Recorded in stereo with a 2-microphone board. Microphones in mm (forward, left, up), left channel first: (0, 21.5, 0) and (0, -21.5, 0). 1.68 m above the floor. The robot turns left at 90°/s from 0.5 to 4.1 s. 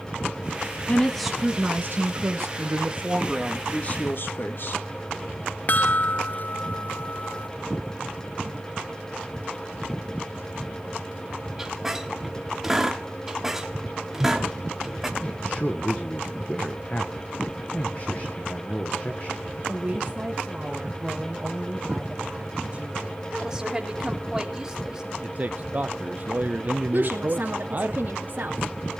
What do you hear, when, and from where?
0.9 s a woman speaking: 30° left, 1.6 m; by 2.5 s 115° right, 1.6 m
2.6 s a woman speaking: 100° right, 2.0 m; by 4.8 s 125° left, 2.0 m
5.7 s a chime: 40° left (ahead or behind), 0.5 m
11.6 s a squeak: 10° right (ahead or behind), 1.3 m
15.2 s a man speaking: 30° left (ahead or behind), 1.6 m
19.7 s a woman speaking: 20° right (ahead or behind), 2.5 m
23.3 s a woman speaking: 15° right (ahead or behind), 3.5 m
25.2 s a man speaking: 40° right (ahead or behind), 0.6 m
26.9 s a woman speaking: 45° right (ahead or behind), 2.5 m